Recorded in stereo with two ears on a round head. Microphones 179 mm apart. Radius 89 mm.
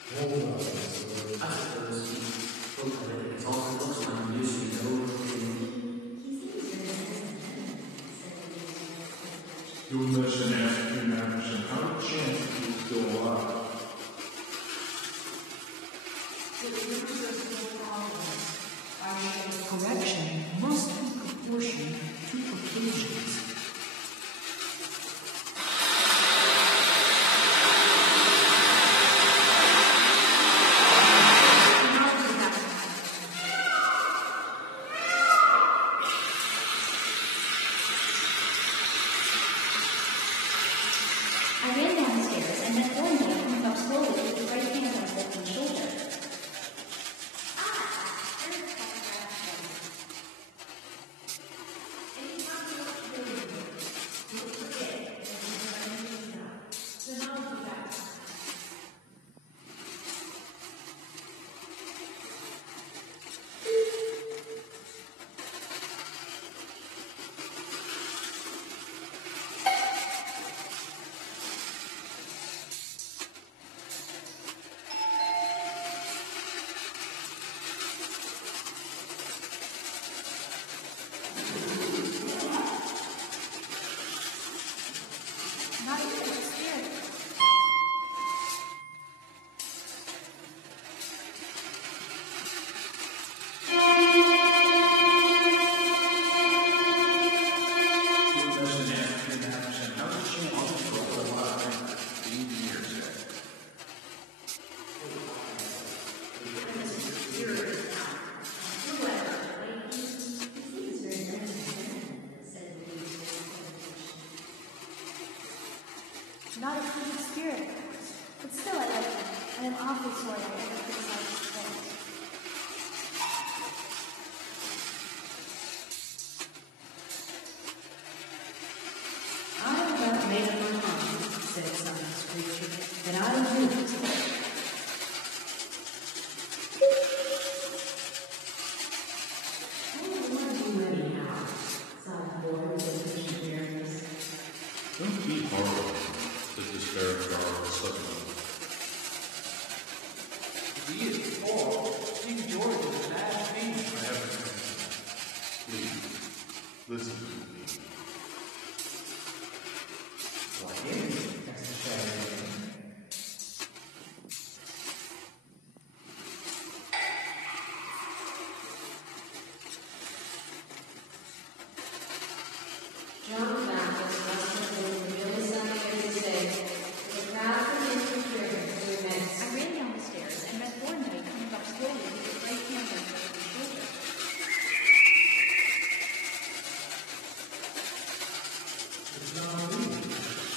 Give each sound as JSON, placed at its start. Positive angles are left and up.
{"t": 0.1, "sound": "a man speaking", "side_deg": -60, "distance_m": 1.8}
{"t": 1.4, "sound": "a man speaking", "side_deg": -65, "distance_m": 1.8}
{"t": 5.5, "sound": "a woman speaking", "side_deg": 30, "distance_m": 1.9}
{"t": 9.9, "sound": "a man speaking", "side_deg": 15, "distance_m": 1.2}
{"t": 16.6, "sound": "a woman speaking", "side_deg": 55, "distance_m": 1.7}
{"t": 19.7, "sound": "a man speaking", "side_deg": -75, "distance_m": 0.6}
{"t": 25.6, "sound": "sawing", "side_deg": -5, "distance_m": 0.7}
{"t": 31.8, "sound": "a woman speaking", "side_deg": -75, "distance_m": 0.6}
{"t": 33.3, "sound": "a bird", "side_deg": 5, "distance_m": 0.9}
{"t": 36.0, "sound": "a running tap", "side_deg": -10, "distance_m": 0.7}
{"t": 41.6, "sound": "a woman speaking", "side_deg": 30, "distance_m": 0.6}
{"t": 47.6, "sound": "a woman speaking", "side_deg": 45, "distance_m": 0.8}
{"t": 52.1, "sound": "a woman speaking", "side_deg": 65, "distance_m": 1.3}
{"t": 57.0, "sound": "a woman speaking", "side_deg": 35, "distance_m": 1.6}
{"t": 63.6, "sound": "a cowbell", "side_deg": 25, "distance_m": 1.1}
{"t": 69.7, "sound": "dishes clattering", "side_deg": 5, "distance_m": 0.9}
{"t": 74.9, "sound": "a doorbell", "side_deg": -55, "distance_m": 1.4}
{"t": 81.2, "sound": "a zipper", "side_deg": -35, "distance_m": 0.9}
{"t": 85.8, "sound": "a woman speaking", "side_deg": 85, "distance_m": 0.5}
{"t": 87.4, "sound": "a piano", "side_deg": -50, "distance_m": 0.6}
{"t": 93.7, "sound": "a violin", "side_deg": 90, "distance_m": 1.1}
{"t": 98.3, "sound": "a man speaking", "side_deg": -40, "distance_m": 0.9}
{"t": 100.5, "sound": "a man speaking", "side_deg": -70, "distance_m": 0.5}
{"t": 105.0, "sound": "a man speaking", "side_deg": 20, "distance_m": 1.6}
{"t": 106.6, "sound": "a woman speaking", "side_deg": 75, "distance_m": 1.5}
{"t": 109.9, "sound": "a woman speaking", "side_deg": -35, "distance_m": 1.6}
{"t": 116.5, "sound": "a woman speaking", "side_deg": 15, "distance_m": 0.6}
{"t": 123.2, "sound": "dishes clattering", "side_deg": 70, "distance_m": 1.8}
{"t": 129.6, "sound": "a woman speaking", "side_deg": 40, "distance_m": 0.8}
{"t": 134.0, "sound": "a snare drum", "side_deg": -5, "distance_m": 0.9}
{"t": 136.8, "sound": "a cowbell", "side_deg": 35, "distance_m": 0.9}
{"t": 139.9, "sound": "a woman speaking", "side_deg": -70, "distance_m": 1.7}
{"t": 145.0, "sound": "a man speaking", "side_deg": 40, "distance_m": 0.6}
{"t": 150.8, "sound": "a woman speaking", "side_deg": -55, "distance_m": 0.8}
{"t": 153.9, "sound": "a man speaking", "side_deg": 0, "distance_m": 0.9}
{"t": 160.6, "sound": "a man speaking", "side_deg": -40, "distance_m": 0.9}
{"t": 166.9, "sound": "a clink", "side_deg": -65, "distance_m": 1.9}
{"t": 173.2, "sound": "a woman speaking", "side_deg": -35, "distance_m": 1.8}
{"t": 179.4, "sound": "a woman speaking", "side_deg": 45, "distance_m": 0.5}
{"t": 184.3, "sound": "a bird", "side_deg": 45, "distance_m": 0.6}
{"t": 189.1, "sound": "a man speaking", "side_deg": -85, "distance_m": 1.8}